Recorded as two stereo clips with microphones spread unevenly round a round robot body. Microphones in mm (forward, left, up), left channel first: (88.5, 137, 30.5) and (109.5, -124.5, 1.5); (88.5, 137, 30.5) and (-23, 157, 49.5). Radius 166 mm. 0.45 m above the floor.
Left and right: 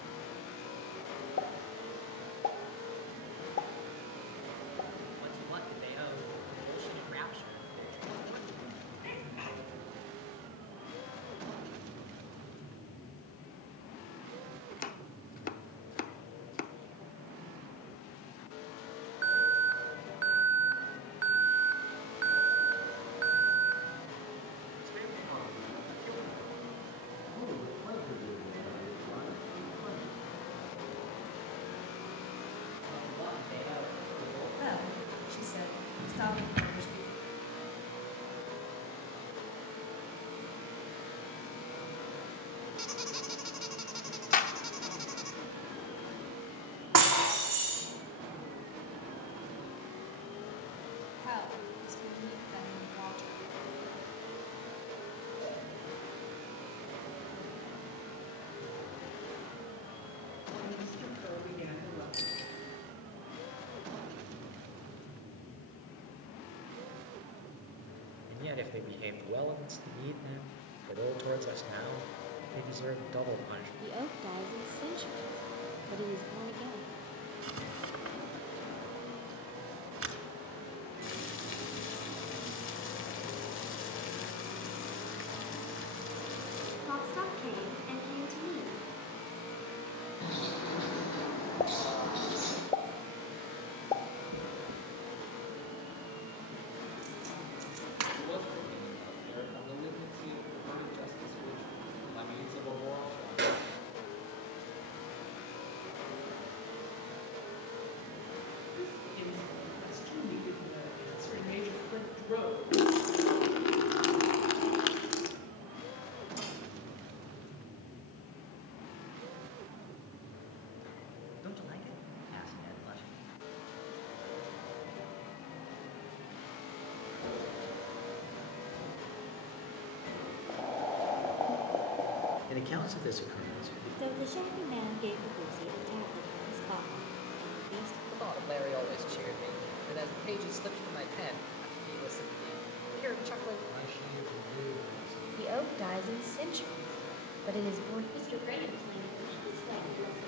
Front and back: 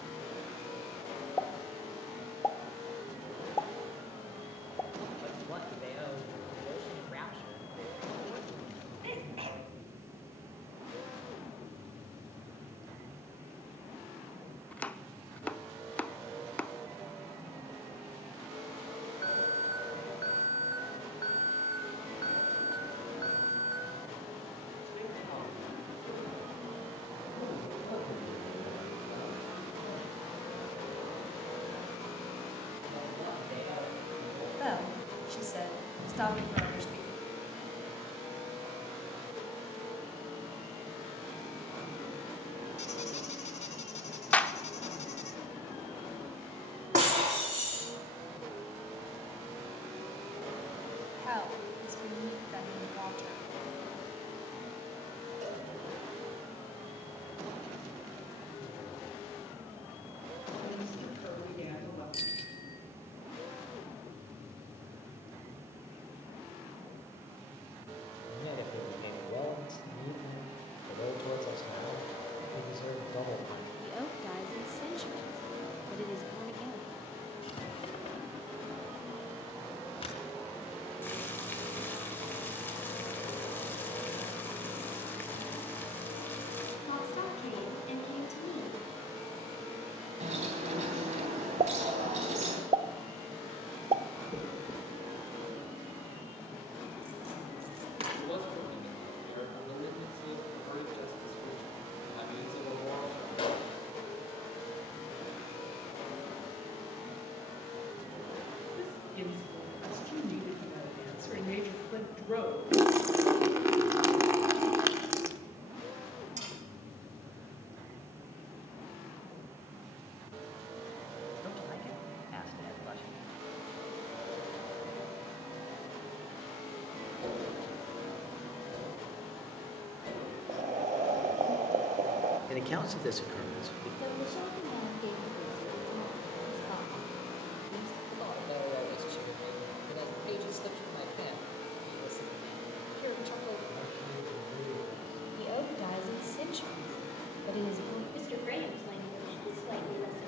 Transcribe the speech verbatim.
What's what do they owe Chief Rapture? Well, she said, stopping Roger speaking. Hell is beneath them in water. Mister Kerr began to look. And yet if they behave well amidst the mead men, but ill towards us now, they deserve double punishment. The oak dies in centuries, but it is born again. Klopstock came and came to me. He was working in that affair a malignancy of perverted justice which, by means of a moral shock, this insolent question needed no answer, and Major Flint drove. Don't you like it? Asked Ned, blushing. In accounts of this occurrence, the So the Shaggy Man gave Lugosi a javelin from his cloth, and the beast... The thought of Larry always cheered me, and as the pages slipped from my pen, not to be with sympathy, I'd hear him chuckling. I shield the good, Lassie. The oak dies in centuries, but it is born... Mister Graham's language is slightly less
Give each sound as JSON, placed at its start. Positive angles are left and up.
{"t": 1.4, "sound": "a pop", "azimuth_deg": 50, "distance_m": 1.0}
{"t": 5.2, "sound": "a man speaking", "azimuth_deg": -95, "distance_m": 1.6}
{"t": 9.0, "sound": "a sneeze", "azimuth_deg": 135, "distance_m": 3.0}
{"t": 14.7, "sound": "chopping", "azimuth_deg": 45, "distance_m": 0.6}
{"t": 19.2, "sound": "an alarm", "azimuth_deg": -80, "distance_m": 2.0}
{"t": 24.9, "sound": "a man speaking", "azimuth_deg": -45, "distance_m": 2.0}
{"t": 27.3, "sound": "a man speaking", "azimuth_deg": 0, "distance_m": 4.5}
{"t": 32.9, "sound": "a man speaking", "azimuth_deg": 180, "distance_m": 7.5}
{"t": 34.6, "sound": "a woman speaking", "azimuth_deg": 75, "distance_m": 3.5}
{"t": 36.0, "sound": "a drawer", "azimuth_deg": -150, "distance_m": 0.8}
{"t": 42.8, "sound": "a squeak", "azimuth_deg": 5, "distance_m": 2.5}
{"t": 44.3, "sound": "a clap", "azimuth_deg": 45, "distance_m": 1.2}
{"t": 46.9, "sound": "breaking glass", "azimuth_deg": -130, "distance_m": 4.0}
{"t": 51.2, "sound": "a woman speaking", "azimuth_deg": 95, "distance_m": 2.5}
{"t": 55.4, "sound": "a cowbell", "azimuth_deg": 175, "distance_m": 8.0}
{"t": 60.6, "sound": "a woman speaking", "azimuth_deg": 25, "distance_m": 7.0}
{"t": 62.1, "sound": "a bicycle bell", "azimuth_deg": 25, "distance_m": 7.0}
{"t": 68.3, "sound": "a man speaking", "azimuth_deg": -55, "distance_m": 1.3}
{"t": 73.8, "sound": "a woman speaking", "azimuth_deg": -75, "distance_m": 0.8}
{"t": 77.4, "sound": "writing", "azimuth_deg": -55, "distance_m": 1.8}
{"t": 81.0, "sound": "boiling", "azimuth_deg": 60, "distance_m": 2.5}
{"t": 86.8, "sound": "a woman speaking", "azimuth_deg": 10, "distance_m": 4.0}
{"t": 90.2, "sound": "a bird", "azimuth_deg": 170, "distance_m": 3.5}
{"t": 91.6, "sound": "a pop", "azimuth_deg": 175, "distance_m": 0.6}
{"t": 94.3, "sound": "a dropped coin", "azimuth_deg": -125, "distance_m": 2.5}
{"t": 98.2, "sound": "a man speaking", "azimuth_deg": 25, "distance_m": 6.5}
{"t": 103.4, "sound": "a gunshot", "azimuth_deg": -45, "distance_m": 1.0}
{"t": 108.8, "sound": "a woman speaking", "azimuth_deg": 60, "distance_m": 9.5}
{"t": 112.7, "sound": "a splash", "azimuth_deg": 105, "distance_m": 1.5}
{"t": 116.4, "sound": "sawing", "azimuth_deg": 170, "distance_m": 9.0}
{"t": 121.4, "sound": "a man speaking", "azimuth_deg": 65, "distance_m": 2.5}
{"t": 127.2, "sound": "tapping", "azimuth_deg": 125, "distance_m": 3.0}
{"t": 130.5, "sound": "boiling", "azimuth_deg": 175, "distance_m": 0.6}
{"t": 132.5, "sound": "a man speaking", "azimuth_deg": 70, "distance_m": 2.0}
{"t": 134.0, "sound": "a woman speaking", "azimuth_deg": -30, "distance_m": 1.1}
{"t": 138.1, "sound": "a man speaking", "azimuth_deg": 5, "distance_m": 2.5}
{"t": 143.7, "sound": "a man speaking", "azimuth_deg": -85, "distance_m": 2.5}
{"t": 145.4, "sound": "a woman speaking", "azimuth_deg": -5, "distance_m": 2.0}
{"t": 148.1, "sound": "a woman speaking", "azimuth_deg": 60, "distance_m": 9.5}